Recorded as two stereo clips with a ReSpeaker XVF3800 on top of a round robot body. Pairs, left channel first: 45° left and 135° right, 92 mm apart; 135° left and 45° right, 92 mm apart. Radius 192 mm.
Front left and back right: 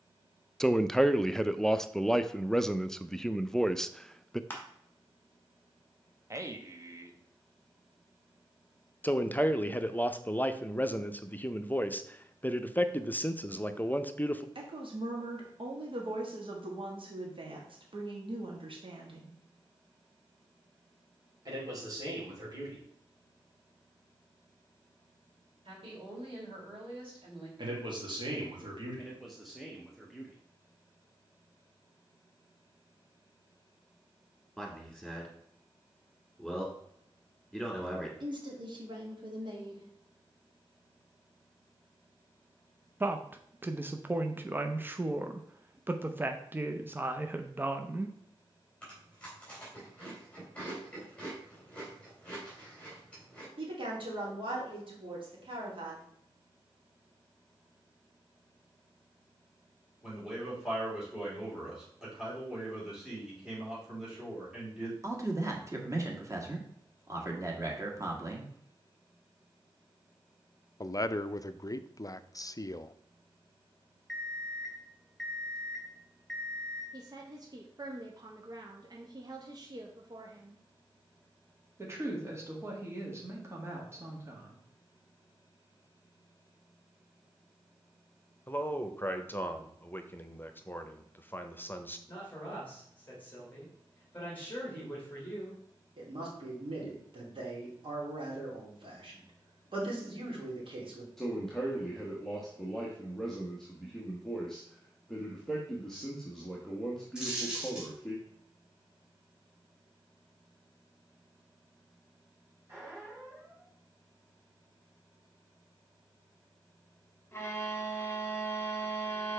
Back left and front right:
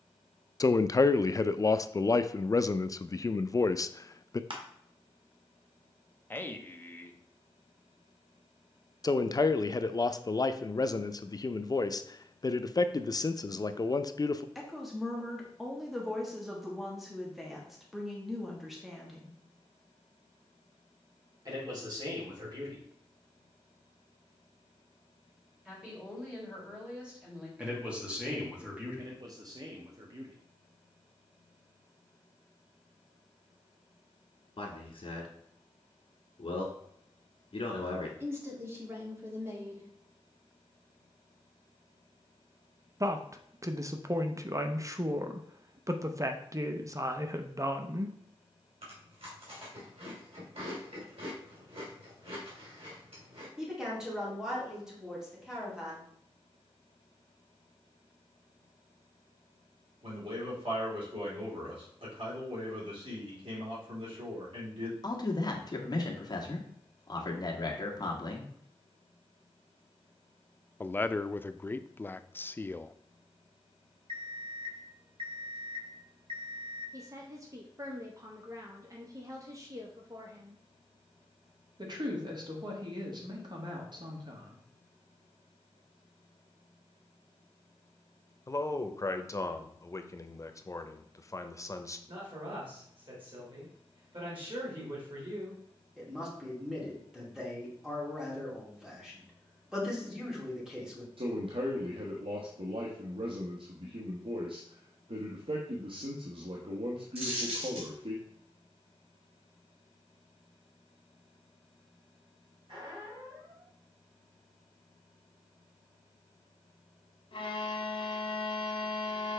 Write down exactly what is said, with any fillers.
So entirely had it lost the life and resonance of the human voice that... Hey. So entirely had it lost the life and resonance of the human voice that it affected the senses like a once beautiful... Echoes murmured, only the voices of the ones who advanced, bringing new understanding. And it was the same with her beauty. Happy only in her earliest and late... And it was the same with her beauty. And it was the same with her beauty. That being said, well, you don't know everything. Instantly she rang for the maid. Not to disappoint you, I'm sure, but the fact is, I have done. He began to run wildly towards the caravan. When the wave of fire was going over us, a tidal wave of the sea came out from the shore and did... I'll do that, with your permission, Professor, offered Ned Rector promptly. A letter with a great black seal. He set his feet firmly upon the ground, and he held his shield before him. The truth as to what he is may come out sometime. Hello, cried Tom, awakening the next morning to find the sun... Not for us, said Sylvie, but I'm sure he would for you. It must be admitted that they are rather old-fashioned, but this is usually the case with... So entirely had it lost the life and resonance of the human voice that it affected the senses like a once beautiful color.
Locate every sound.
0.6 s a man speaking: 125° left, 0.6 m
4.5 s crushing: 20° right, 1.5 m
6.3 s a man speaking: 170° right, 1.1 m
9.0 s a man speaking: 110° left, 0.6 m
14.6 s a woman speaking: 135° right, 1.5 m
21.4 s a man speaking: 90° right, 3 m
25.6 s a woman speaking: 125° right, 3.5 m
27.6 s a man speaking: 120° right, 2 m
29.0 s a man speaking: 45° right, 1.2 m
34.6 s a man speaking: 135° left, 1.7 m
38.2 s a woman speaking: 110° right, 2 m
43.0 s a woman speaking: 80° right, 0.8 m
48.8 s chewing: 30° right, 3 m
53.6 s a woman speaking: 130° right, 2.5 m
60.0 s a man speaking: 55° right, 3.5 m
65.0 s a man speaking: 175° left, 1.6 m
70.8 s a man speaking: 75° left, 0.5 m
74.1 s an alarm clock: 45° right, 1.1 m
76.9 s a woman speaking: 95° right, 1.0 m
81.8 s a woman speaking: 75° right, 2 m
88.5 s a man speaking: 100° left, 0.9 m
92.1 s a man speaking: 25° right, 2.0 m
96.0 s a man speaking: 130° right, 3 m
101.2 s a man speaking: 40° right, 1.1 m
107.2 s a dropped coin: 55° right, 2 m
112.7 s a squeak: 75° right, 3.5 m
117.3 s a violin: 110° left, 0.9 m